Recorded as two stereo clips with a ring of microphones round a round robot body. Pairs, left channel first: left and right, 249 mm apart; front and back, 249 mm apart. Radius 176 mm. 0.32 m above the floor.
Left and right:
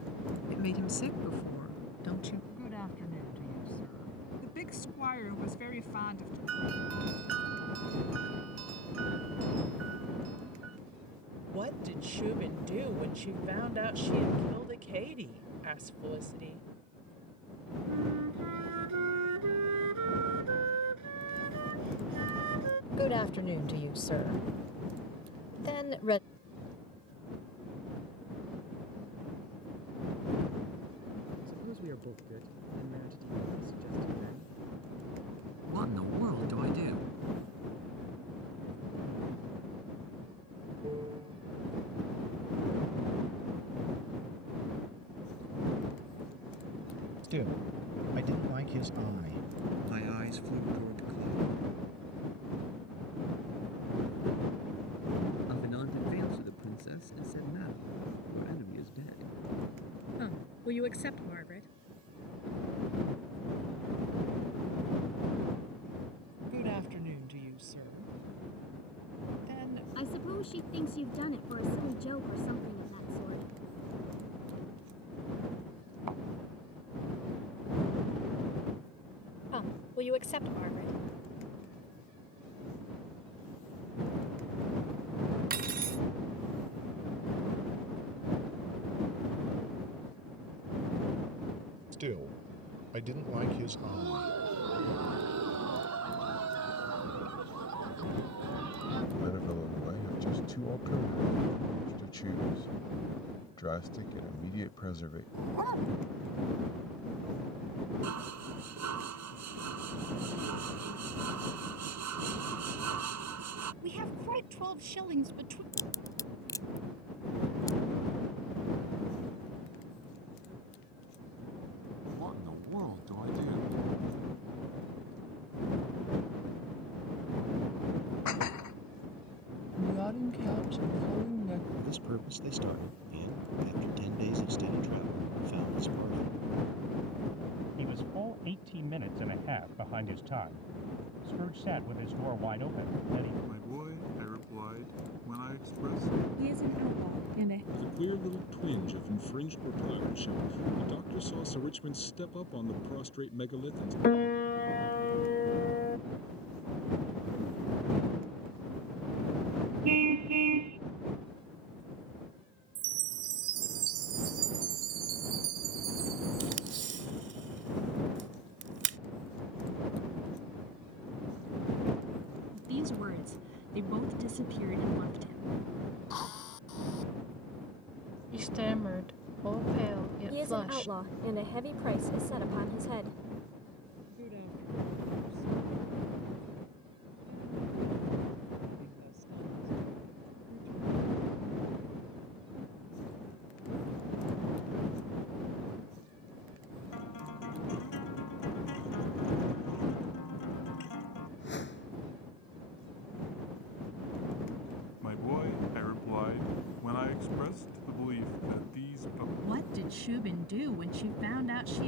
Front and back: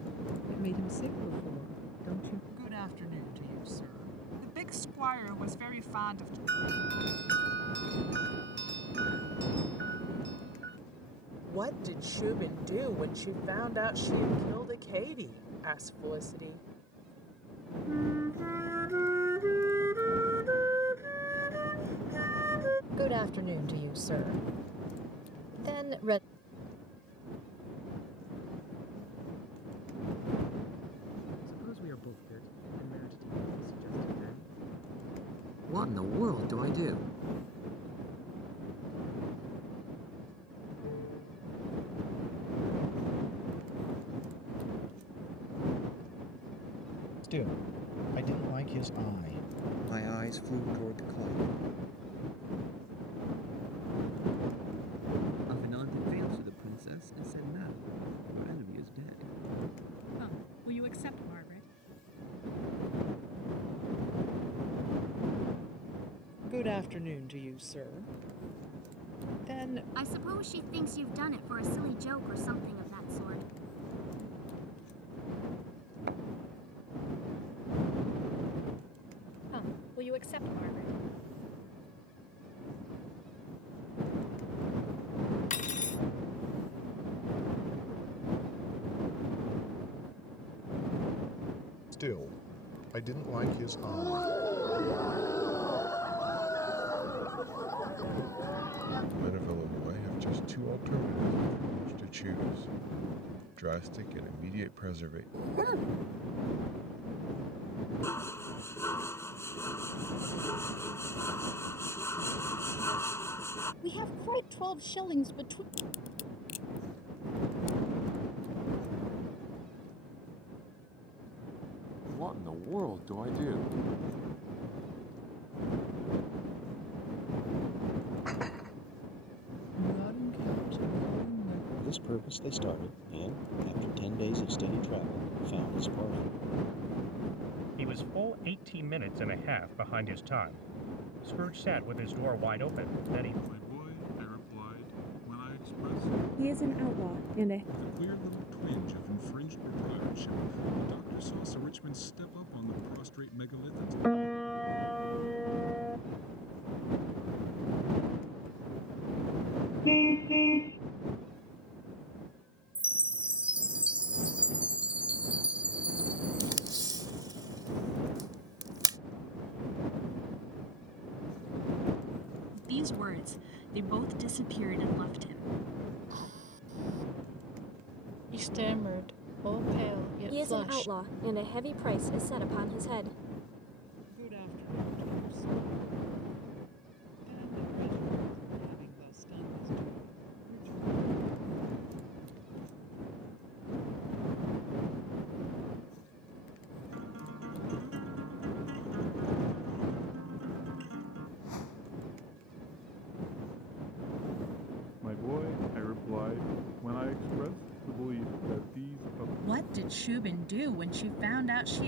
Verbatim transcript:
It made him sick before, don't you? Good afternoon to you, sir. The big squire was very fond of... What did Shubin do when she found out she had killed a Katie? Asked Felicity. Good afternoon to you, sir. Then Red... Suppose we are both good and married to you, suggested Fanny. What in the world do I do? Still, I didn't like his eye. My eyes flew toward the cloud. Avenant advanced to the princess and said, "Madam, your enemy is dead." Oh, will you accept Margaret? Good afternoon to you, sir. Then... I suppose she thinks you've done it for a silly joke or something of that sort. Oh, will you accept Margaret? Still, I didn't like his eye. Menneval and I have just two alternatives to choose: drastic and immediate preservation. We have quite twelve shillings between. What in the world do I do? Not encountered following that. For this purpose they started, and, after ten days of steady travel, found his party. He was full eighteen minutes and a half behind his time. Scrooge sat with his door wide open. Then he... My boy, I replied, when I expressed it. He is an outlaw, and a... With a queer little twinge of infringed proprietorship, the doctor saw Sir Richmond step up on the prostrate megalith and... These words, they both disappeared and left him. He stammered, all pale, yet He is flushed. An outlaw, and a heavy price is set upon his head. Good afternoon, sir. What did Shubin do when she found out she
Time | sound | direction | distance
0.5 | a woman speaking | 65° left | ?
2.5 | a woman speaking | 175° left | ?
4.4 | a woman speaking | 155° left | ?
6.5 | a doorbell | 135° right | ?
11.5 | a woman speaking | 120° right | ?
17.9 | a flute | 100° right | ?
22.9 | a woman speaking | 130° left | ?
31.5 | a man speaking | 35° right | ?
35.7 | a man speaking | 105° right | ?
40.8 | a piano | 20° right | ?
47.2 | a man speaking | 50° right | ?
49.9 | a man speaking | 75° right | ?
55.5 | a man speaking | 135° left | ?
60.2 | a woman speaking | 40° left | ?
66.4 | a woman speaking | 90° right | ?
70.0 | a woman speaking | 165° left | ?
76.1 | a thud | 130° right | ?
79.5 | a woman speaking | 40° left | ?
85.5 | cutlery clinking | 50° right | ?
91.9 | a man speaking | 65° right | ?
93.7 | laughter | 80° right | ?
99.1 | a man speaking | 155° left | ?
105.3 | a dog barking | 130° right | ?
108.0 | dishes clattering | 80° right | ?
113.8 | a woman speaking | 75° right | ?
115.7 | a crack | 15° left | ?
122.1 | a man speaking | 95° right | ?
128.2 | dishes clattering | 90° left | ?
129.8 | a woman speaking | straight ahead | ?
131.8 | a man speaking | 70° right | ?
137.8 | a man speaking | 160° right | ?
143.5 | a man speaking | 10° right | ?
146.4 | a woman speaking | 100° right | ?
147.7 | a man speaking | 25° left | ?
154.0 | a piano | 90° left | ?
159.8 | a car horn | 80° right | ?
162.8 | a chime | 95° right | ?
166.4 | tape being pulled | 110° right | ?
172.5 | a woman speaking | 145° right | ?
176.1 | a drill | 110° left | ?
178.3 | a woman speaking | 170° right | ?
180.3 | a woman speaking | 140° right | ?
184.1 | a woman speaking | 155° right | ?
196.9 | a guitar | 120° left | ?
201.4 | a whoosh | 45° left | ?
205.0 | a man speaking | 95° left | ?
209.4 | a woman speaking | 140° right | ?